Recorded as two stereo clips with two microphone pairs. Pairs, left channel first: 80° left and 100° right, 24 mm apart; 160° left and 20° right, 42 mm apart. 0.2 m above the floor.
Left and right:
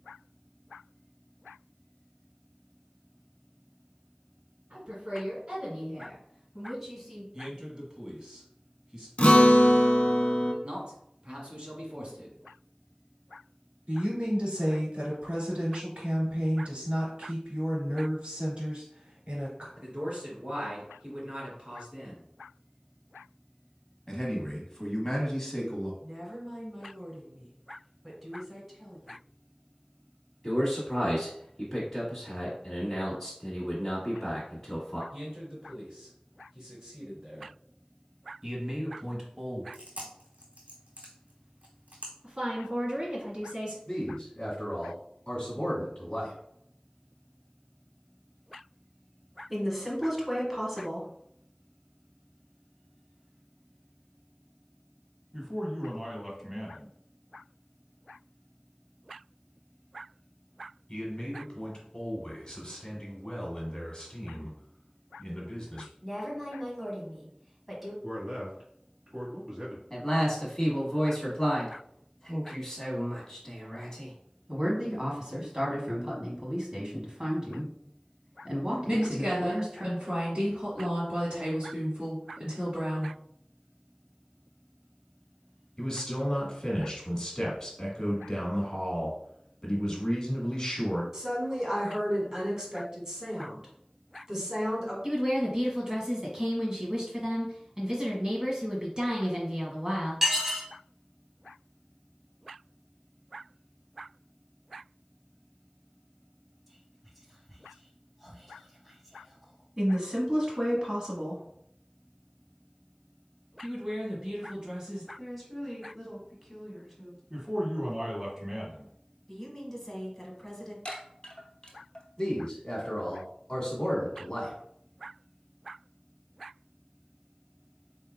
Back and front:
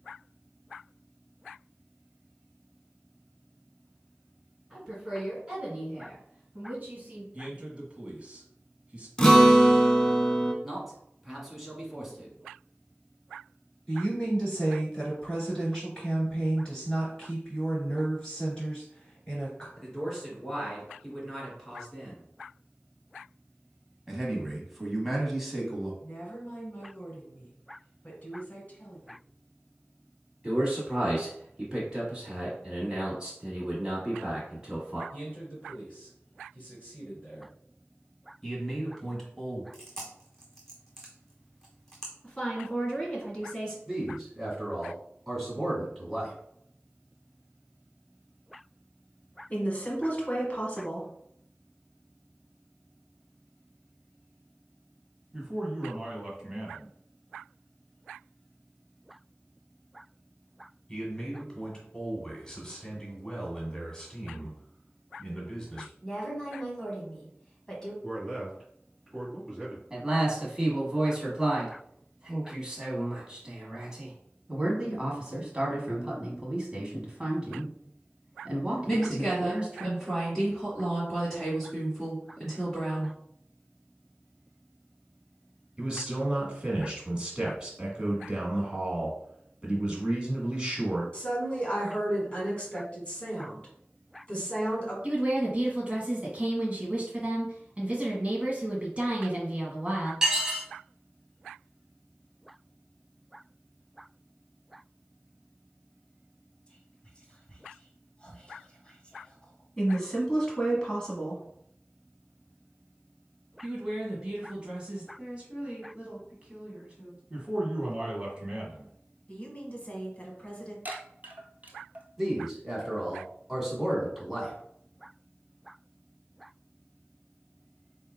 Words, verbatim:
I prefer your ebony hair, from which you seem... He entered the police. He's... Not. Perhaps we shall be forced to. Do you mean to say that a presidential campaign does not keep your nerve centers in a... If the door stood wide, he would not have paused in. At any rate, for humanity's sake alone... Never mind my lord and me, but do as I tell you. To her surprise, he picked up his hat and announced that he would not be back until five. He entered the police. He succeeded there. He had made a point always. A fine forgery, if I do say so. These, after all, are subordinate to life. In the simplest way possible. Before you and I left Manning, he had made a point always of standing well in their esteem in the business. Never mind my lord and me, but do... Where I left, toward what was evident. At last a feeble voice replied, "Thank you so much, dear Ratty." The worthy officer started from Putney Police Station to find you, and walked mixed together and frying deep hot lard by the tablespoonful until brown. He was still not finished when steps echoed down the hall, but he was reasonably sure. Suddenly I heard an unexpected sound. The sound of... She would wear the beautiful dresses that came when she wished for them, and visit her neighbors who would be dying of envy all the while. In the simplest way possible. He would wear the beautiful dresses. There's really little peculiar to it. Before you and I left Manning. Do you mean to say that a president... These, after all, are subordinate to life.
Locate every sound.
4.7 s a woman speaking: 105° right, 2.0 m; by 7.2 s 10° right, 1.7 m
7.3 s a man speaking: 60° right, 1.5 m
9.2 s a guitar: 90° left, 0.6 m
10.6 s a man speaking: 105° right, 1.3 m
13.9 s a woman speaking: 130° right, 2.5 m
19.8 s a man speaking: 120° right, 2.5 m
24.1 s a man speaking: 65° left, 1.0 m
26.0 s a woman speaking: 170° right, 1.6 m
30.4 s a man speaking: 20° left, 1.6 m
35.1 s a man speaking: 140° right, 2.5 m
38.4 s a man speaking: 135° right, 1.0 m
39.7 s chewing: 120° right, 2.0 m
42.2 s a woman speaking: 130° right, 1.7 m
43.9 s a man speaking: 65° left, 1.8 m
49.5 s a woman speaking: 175° left, 1.1 m
55.3 s a man speaking: 40° right, 1.0 m
60.9 s a man speaking: 95° left, 1.8 m
66.0 s a woman speaking: 170° right, 1.3 m
68.0 s a man speaking: 120° right, 1.6 m
69.9 s a man speaking: 35° left, 1.3 m
74.5 s a man speaking: 70° right, 1.1 m
78.8 s a woman speaking: 115° right, 1.8 m
85.8 s a man speaking: 40° left, 1.3 m
91.1 s a woman speaking: 150° right, 1.6 m
95.0 s a woman speaking: 55° right, 1.7 m
100.2 s dishes clattering: 60° right, 0.7 m
106.7 s whispering: 165° left, 1.1 m
109.8 s a woman speaking: 135° right, 1.3 m
113.6 s a woman speaking: 65° right, 1.8 m
115.2 s a woman speaking: 10° right, 1.5 m
117.3 s a man speaking: 55° right, 1.2 m
119.3 s a woman speaking: 145° left, 1.2 m
120.8 s a chime: 30° left, 0.9 m
122.2 s a man speaking: 55° left, 1.4 m